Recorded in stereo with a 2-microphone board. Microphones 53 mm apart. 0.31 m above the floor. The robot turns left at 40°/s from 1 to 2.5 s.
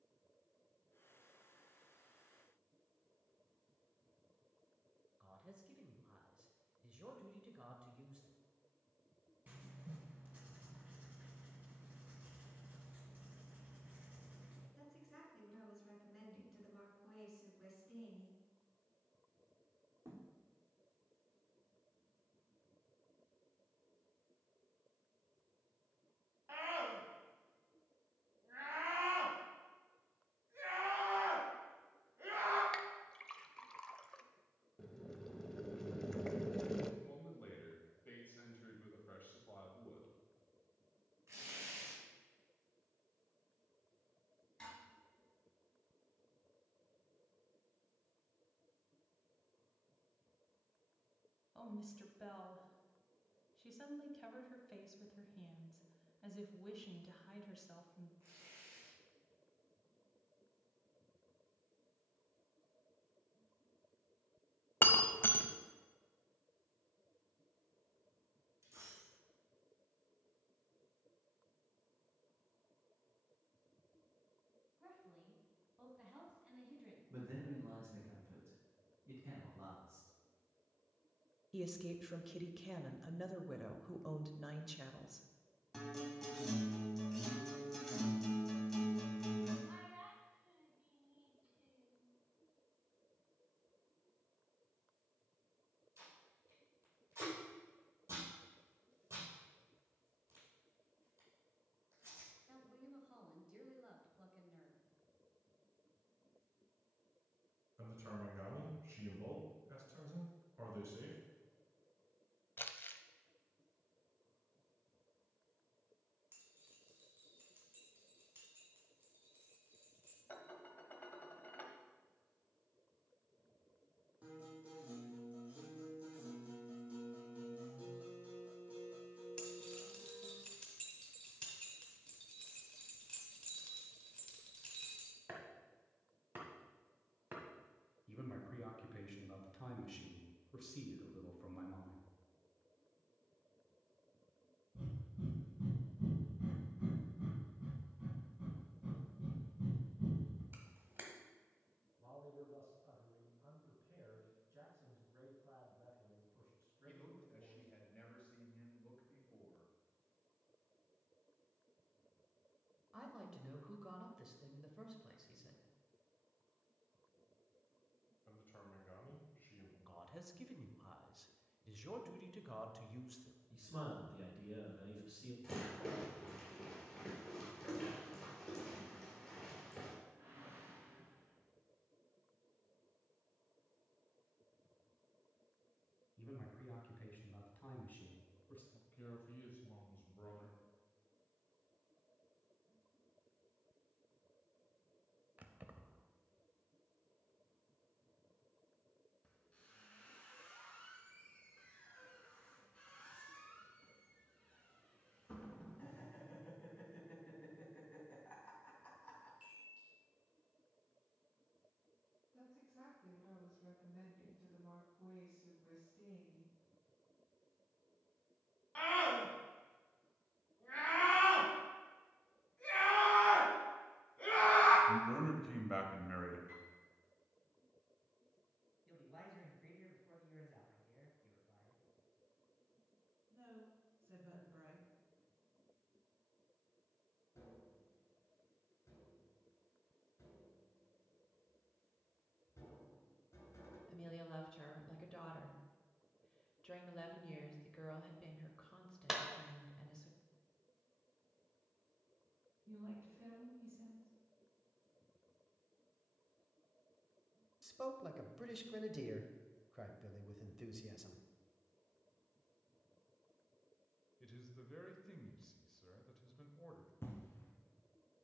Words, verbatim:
God has given you eyes. It is your duty to God to use them. That's exactly what I was recommending to the Marquess of Westany. A moment later, Bates entered with a fresh supply of wood. Oh, Mister Bell. She suddenly covered her face with her hands, as if wishing to hide herself from Preferably, both the house and the hydrant. But therein lies the comfort. It cannot last. He escaped from Kitty Cannon, another widow who owned nine chattels. Count William of Holland dearly loved pluck and nerve. "And the Tarmangani, she and Bull?" asked Townsend. "Are they safe?" Even my preoccupation about the time machine receded a little from my mind. While they were thus utterly unprepared, Jackson's gray-clad veteran pushed straight into the forest. He looked as she had never seen him look before. "I'd like to know who got up this thing in the first place," he said. "And the Tarmangani, she and..." "God has given you eyes. It is your duty to God to use them." He smiled at the idea of any facile... Even my preoccupation about the time machine... Don't care if he is Mom's brother. That's exactly what I was recommending to the Marquess of Westany. When Bernard came back and married it. "You'll be wiser and greedier before the year is out, my dear," he replied. "No," said Button-Bright. Amelia loved her like a daughter. During eleven years, the girl had been her constant friend and a support. "You like to film?" he said. "Spoke like a British grenadier," cried Billy with enthusiasm. "It is the very thing, you see, sir, that has been ordered."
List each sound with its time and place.
5.2 s a man speaking: 20° right (ahead or behind), 1.0 m
9.5 s writing: 35° right (ahead or behind), 2.5 m
14.8 s a woman speaking: 5° right (ahead or behind), 4 m
20.1 s a thud: 80° right, 3 m
26.5 s a scream: 55° right (ahead or behind), 2.5 m
32.7 s a clink: 15° left (ahead or behind), 0.6 m
34.8 s boiling: 10° left (ahead or behind), 0.5 m
37.0 s a man speaking: 40° left (ahead or behind), 1.9 m
41.3 s tearing paper: 75° right (ahead or behind), 3.5 m
44.6 s dishes clattering: 15° left (ahead or behind), 3.5 m
51.5 s a woman speaking: 5° left (ahead or behind), 1.5 m
58.2 s tearing paper: 55° right (ahead or behind), 3 m
64.8 s breaking glass: 50° left (ahead or behind), 0.6 m
68.6 s a dropped coin: 85° right, 2.5 m
74.8 s a woman speaking: 20° right (ahead or behind), 2.5 m
77.1 s a man speaking: 60° right (ahead or behind), 2.5 m
81.5 s a woman speaking: centre (ahead or behind), 0.8 m
85.7 s a guitar: 5° left (ahead or behind), 1.9 m
89.7 s a child speaking: 30° right (ahead or behind), 1.7 m
96.0 s tape being pulled: 65° right (ahead or behind), 4.5 m
102.5 s a woman speaking: 15° right (ahead or behind), 1.8 m
107.8 s a man speaking: 75° right (ahead or behind), 3 m
112.6 s crumpling: 50° left (ahead or behind), 0.5 m
116.3 s keys jangling: 45° right (ahead or behind), 1.9 m
120.3 s dishes clattering: 40° left (ahead or behind), 1.1 m
124.2 s a guitar: 30° right (ahead or behind), 3.5 m
129.4 s keys jangling: 20° left (ahead or behind), 2 m
135.3 s chopping: 40° right (ahead or behind), 1.8 m
138.1 s a man speaking: 5° left (ahead or behind), 1.6 m
144.8 s breathing: 20° right (ahead or behind), 1.9 m
150.5 s a camera shutter: 45° right (ahead or behind), 1.3 m
152.0 s a man speaking: 60° right (ahead or behind), 4.5 m
156.8 s a man speaking: 25° left (ahead or behind), 1.9 m
162.9 s a woman speaking: 10° right (ahead or behind), 1.4 m
168.3 s a man speaking: 40° left (ahead or behind), 1.5 m
169.9 s a man speaking: centre (ahead or behind), 0.9 m
173.5 s a man speaking: 30° right (ahead or behind), 2.5 m
175.4 s a rattle: 5° left (ahead or behind), 3.5 m
180.1 s a whoosh: 55° right (ahead or behind), 2.5 m
186.2 s a man speaking: 40° left (ahead or behind), 2 m
188.7 s a man speaking: 40° left (ahead or behind), 1.1 m
195.4 s keys jangling: 35° right (ahead or behind), 0.7 m
199.2 s a squeak: 25° left (ahead or behind), 1.5 m
205.8 s laughter: 30° left (ahead or behind), 3 m
209.4 s a chime: 20° right (ahead or behind), 3.5 m
212.3 s a woman speaking: 5° right (ahead or behind), 4 m
218.8 s a scream: 30° left (ahead or behind), 3 m
224.9 s a man speaking: 10° left (ahead or behind), 1.4 m
226.5 s a piano: 40° right (ahead or behind), 4.5 m
228.9 s a man speaking: 5° left (ahead or behind), 4 m
233.3 s a woman speaking: 55° right (ahead or behind), 2.5 m
237.3 s tapping: 75° left (ahead or behind), 3 m
243.9 s a woman speaking: 15° left (ahead or behind), 1.0 m
249.1 s a clap: 5° right (ahead or behind), 1.1 m
252.7 s a woman speaking: 55° right (ahead or behind), 3 m
257.6 s a man speaking: 5° right (ahead or behind), 1.0 m
264.2 s a man speaking: 10° left (ahead or behind), 1.0 m
267.0 s an explosion: 55° left (ahead or behind), 1.7 m